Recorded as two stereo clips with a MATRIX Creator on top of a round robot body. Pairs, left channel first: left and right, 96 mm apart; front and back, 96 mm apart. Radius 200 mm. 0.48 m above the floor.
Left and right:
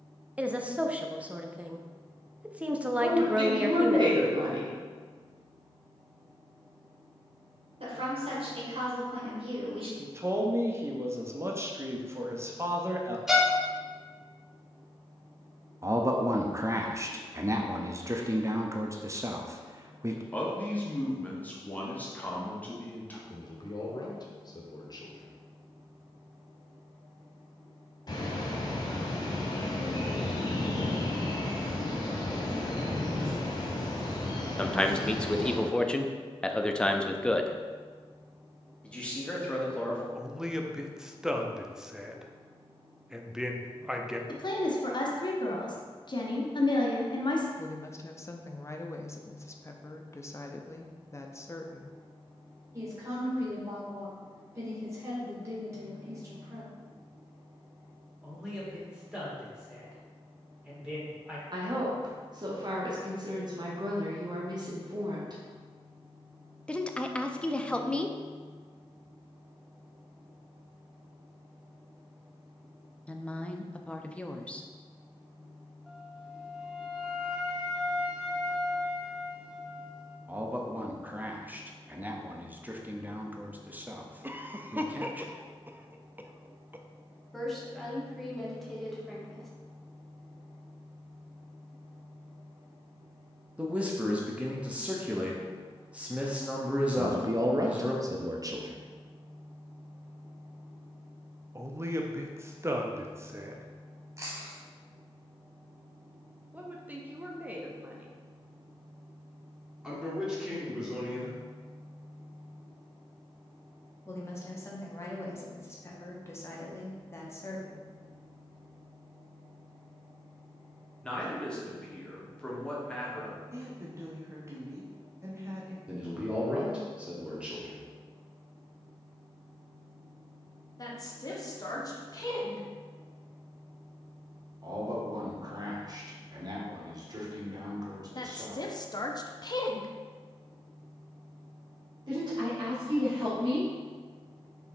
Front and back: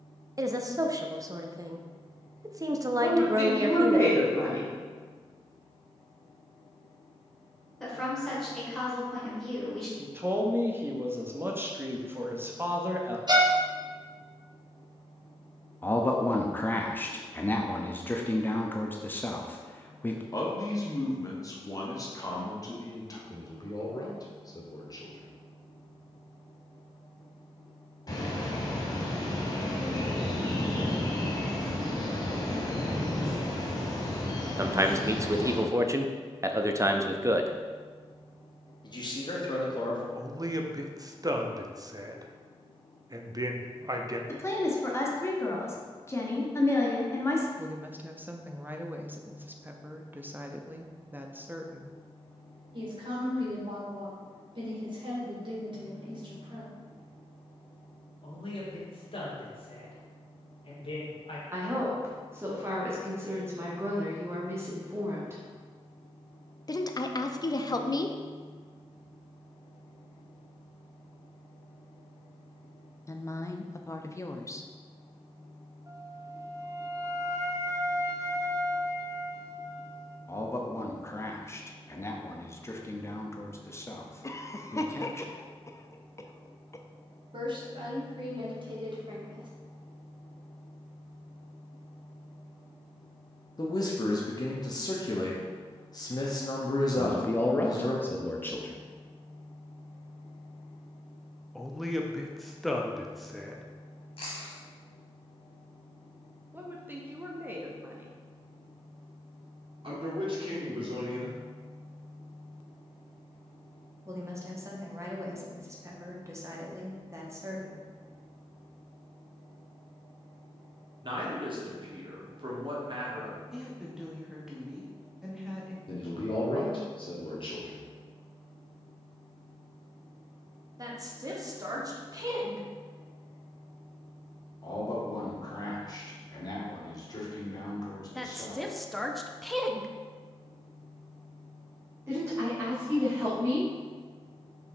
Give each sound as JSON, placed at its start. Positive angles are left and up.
{"t": 0.4, "sound": "a woman speaking", "azimuth_deg": -160, "distance_m": 0.8}
{"t": 3.0, "sound": "a woman speaking", "azimuth_deg": -60, "distance_m": 2.0}
{"t": 7.8, "sound": "a woman speaking", "azimuth_deg": -85, "distance_m": 2.5}
{"t": 10.0, "sound": "a man speaking", "azimuth_deg": -130, "distance_m": 1.1}
{"t": 13.3, "sound": "a violin", "azimuth_deg": -175, "distance_m": 1.3}
{"t": 15.8, "sound": "a man speaking", "azimuth_deg": -55, "distance_m": 0.8}
{"t": 20.3, "sound": "a man speaking", "azimuth_deg": 25, "distance_m": 1.5}
{"t": 23.3, "sound": "a man speaking", "azimuth_deg": 45, "distance_m": 1.5}
{"t": 28.1, "sound": "a bird", "azimuth_deg": 45, "distance_m": 1.7}
{"t": 34.6, "sound": "a man speaking", "azimuth_deg": 160, "distance_m": 0.7}
{"t": 38.8, "sound": "a man speaking", "azimuth_deg": 15, "distance_m": 1.7}
{"t": 40.1, "sound": "a man speaking", "azimuth_deg": -170, "distance_m": 0.9}
{"t": 44.3, "sound": "a woman speaking", "azimuth_deg": 60, "distance_m": 1.3}
{"t": 47.6, "sound": "a woman speaking", "azimuth_deg": 125, "distance_m": 0.7}
{"t": 52.7, "sound": "a woman speaking", "azimuth_deg": -150, "distance_m": 2.5}
{"t": 58.2, "sound": "a man speaking", "azimuth_deg": -10, "distance_m": 1.8}
{"t": 61.5, "sound": "a woman speaking", "azimuth_deg": -120, "distance_m": 1.3}
{"t": 66.7, "sound": "a woman speaking", "azimuth_deg": 15, "distance_m": 0.8}
{"t": 73.1, "sound": "a woman speaking", "azimuth_deg": 20, "distance_m": 0.8}
{"t": 75.9, "sound": "a flute", "azimuth_deg": -170, "distance_m": 1.0}
{"t": 80.3, "sound": "a man speaking", "azimuth_deg": -35, "distance_m": 1.0}
{"t": 84.2, "sound": "a cough", "azimuth_deg": -35, "distance_m": 0.8}
{"t": 87.3, "sound": "a woman speaking", "azimuth_deg": 180, "distance_m": 2.0}
{"t": 93.6, "sound": "a man speaking", "azimuth_deg": -20, "distance_m": 1.0}
{"t": 97.0, "sound": "a man speaking", "azimuth_deg": -60, "distance_m": 0.8}
{"t": 101.5, "sound": "a man speaking", "azimuth_deg": -90, "distance_m": 0.8}
{"t": 104.2, "sound": "chewing", "azimuth_deg": -30, "distance_m": 0.5}
{"t": 106.5, "sound": "a woman speaking", "azimuth_deg": -140, "distance_m": 1.0}
{"t": 109.8, "sound": "a man speaking", "azimuth_deg": -170, "distance_m": 2.5}
{"t": 114.0, "sound": "a woman speaking", "azimuth_deg": 135, "distance_m": 1.6}
{"t": 121.0, "sound": "a man speaking", "azimuth_deg": 165, "distance_m": 1.8}
{"t": 123.5, "sound": "a woman speaking", "azimuth_deg": -100, "distance_m": 1.2}
{"t": 125.9, "sound": "a man speaking", "azimuth_deg": -15, "distance_m": 1.5}
{"t": 130.8, "sound": "a woman speaking", "azimuth_deg": 135, "distance_m": 1.5}
{"t": 134.6, "sound": "a man speaking", "azimuth_deg": -45, "distance_m": 1.7}
{"t": 138.2, "sound": "a woman speaking", "azimuth_deg": 90, "distance_m": 0.9}
{"t": 142.1, "sound": "a woman speaking", "azimuth_deg": -120, "distance_m": 2.0}